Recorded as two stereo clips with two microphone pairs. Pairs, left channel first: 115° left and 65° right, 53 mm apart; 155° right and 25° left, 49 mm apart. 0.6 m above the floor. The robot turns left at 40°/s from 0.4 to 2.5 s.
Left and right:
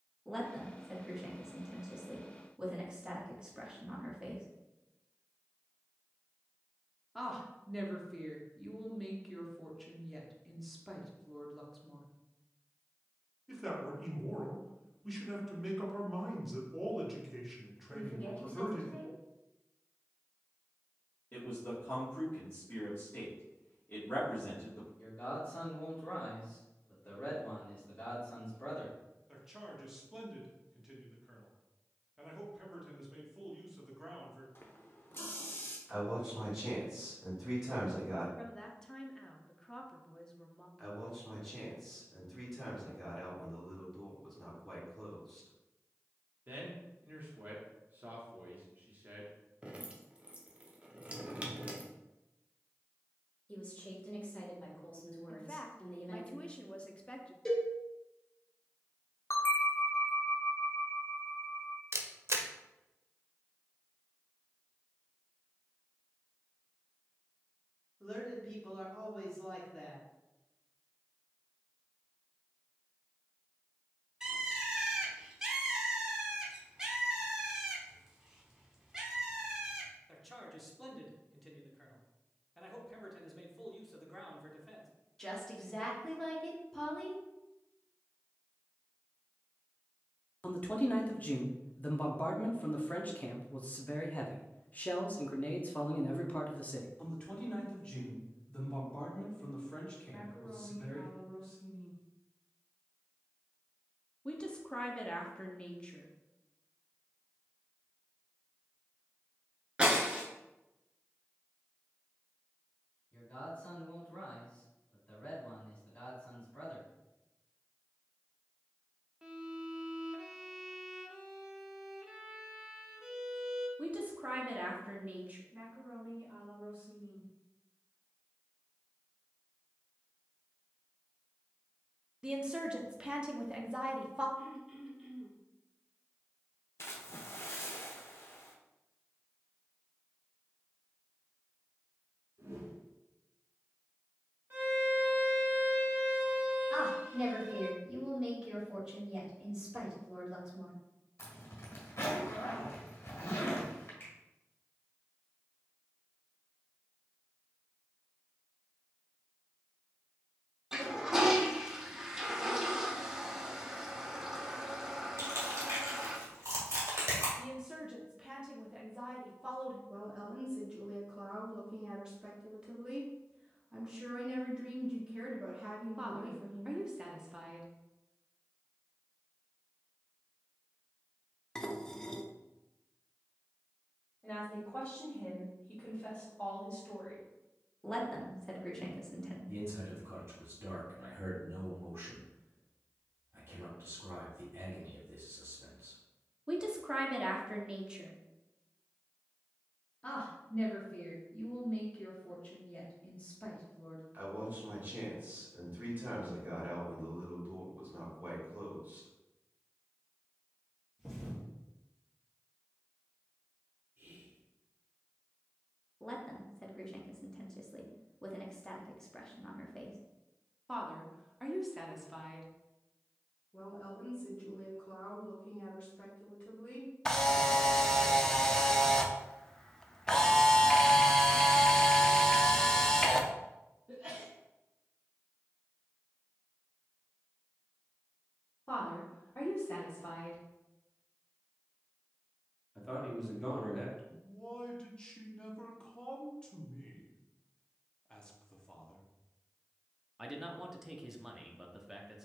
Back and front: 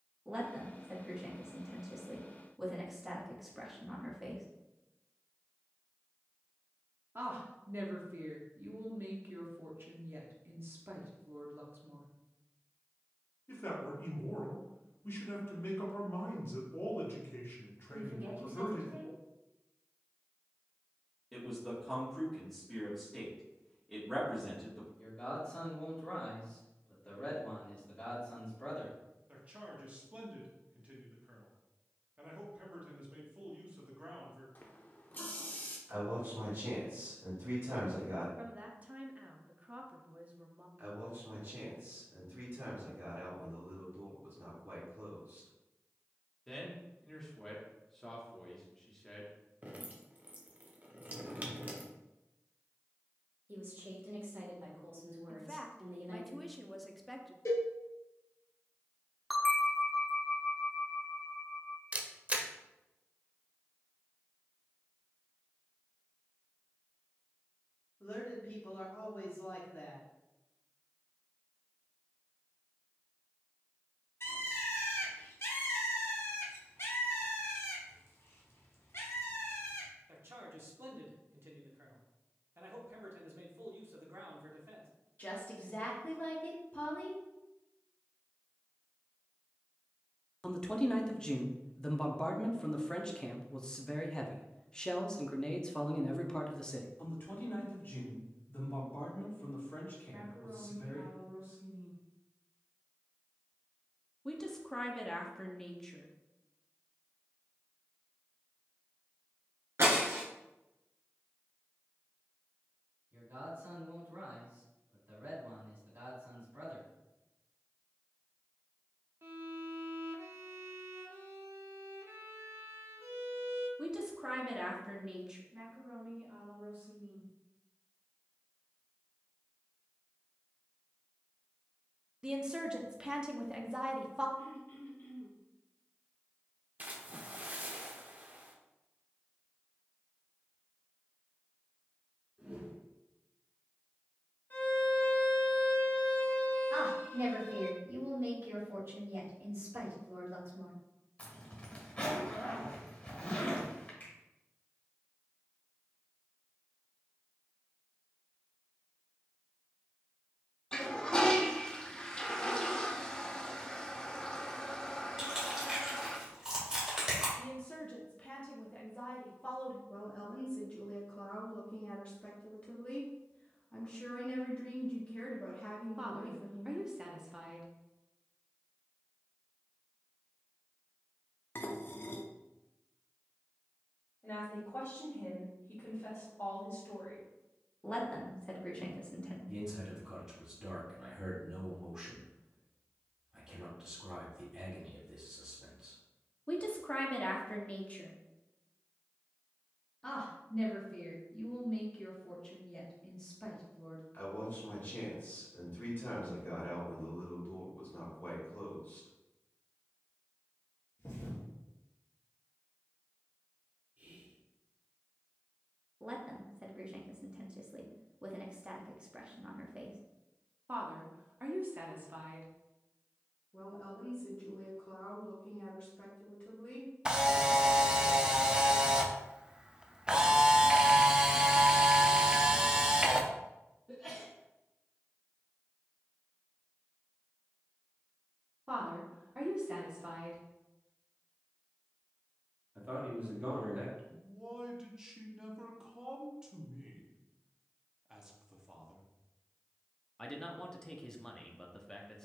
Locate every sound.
0.2 s a woman speaking: 20° left, 1.2 m; by 4.5 s 60° right, 1.2 m
7.2 s a woman speaking: 20° left, 0.8 m
13.5 s a man speaking: 150° right, 1.2 m
17.9 s a woman speaking: 55° left, 1.7 m
21.3 s a man speaking: 125° left, 1.3 m
25.0 s a man speaking: 160° left, 1.4 m
29.3 s a man speaking: 5° left, 1.2 m
34.5 s a running tap: 155° left, 0.7 m
35.9 s a man speaking: 10° left, 2.5 m
38.4 s a woman speaking: 45° left, 0.6 m
40.8 s a man speaking: 30° left, 1.9 m
46.5 s a man speaking: 80° right, 1.2 m
49.6 s dripping: 15° right, 0.8 m
53.5 s a woman speaking: 50° left, 1.6 m
55.3 s a woman speaking: 115° left, 0.5 m
57.5 s a cowbell: 165° right, 1.0 m
59.3 s a bell: 115° left, 0.6 m
61.9 s a camera shutter: 35° right, 0.5 m
68.0 s a man speaking: 170° right, 1.0 m
74.2 s a bird: 140° right, 0.9 m
80.1 s a man speaking: 20° left, 1.0 m
85.2 s a woman speaking: 165° right, 1.3 m
90.4 s a man speaking: 145° left, 0.6 m
97.0 s a man speaking: straight behind, 1.8 m
100.1 s a woman speaking: 40° left, 1.8 m
104.2 s a woman speaking: 140° left, 0.6 m
109.8 s breaking glass: straight ahead, 1.4 m
113.1 s a man speaking: 60° left, 2.5 m
119.2 s a violin: 5° left, 0.6 m
123.8 s a woman speaking: 45° right, 0.9 m
125.5 s a woman speaking: 30° right, 1.9 m
132.2 s a woman speaking: 30° right, 0.7 m
134.4 s throat clearing: 145° right, 1.3 m
136.8 s a splash: 80° left, 0.6 m
142.4 s a whoosh: 40° right, 1.3 m
144.5 s a violin: 115° right, 1.7 m
146.7 s a woman speaking: 10° left, 2.5 m
151.2 s a zipper: 140° left, 1.6 m
154.0 s a finger snap: 155° left, 2 m
160.7 s a toilet flushing: 120° right, 0.6 m
165.2 s crushing: 50° right, 1.8 m
167.4 s a woman speaking: 120° right, 0.9 m
169.9 s a woman speaking: 120° right, 0.8 m
176.0 s a woman speaking: 35° right, 0.5 m
181.6 s dishes clattering: 170° right, 0.5 m
184.2 s a woman speaking: straight behind, 2 m
187.8 s a woman speaking: 175° right, 1.0 m
189.5 s a man speaking: 50° right, 2 m
196.5 s a woman speaking: 125° right, 0.8 m
200.0 s a woman speaking: 145° left, 1.2 m
204.1 s a man speaking: 115° right, 2 m
211.0 s a thud: 150° right, 2 m
214.0 s whispering: 30° right, 1.2 m
216.0 s a woman speaking: 45° left, 0.6 m
220.7 s a woman speaking: 20° left, 0.8 m
223.5 s a woman speaking: 165° left, 1.0 m
227.1 s a camera shutter: 55° left, 0.5 m
233.9 s a sneeze: 70° right, 1.2 m
238.7 s a woman speaking: 80° left, 1.2 m
242.8 s a man speaking: 20° left, 1.4 m
244.1 s a man speaking: 75° left, 0.8 m
250.2 s a man speaking: 120° right, 0.6 m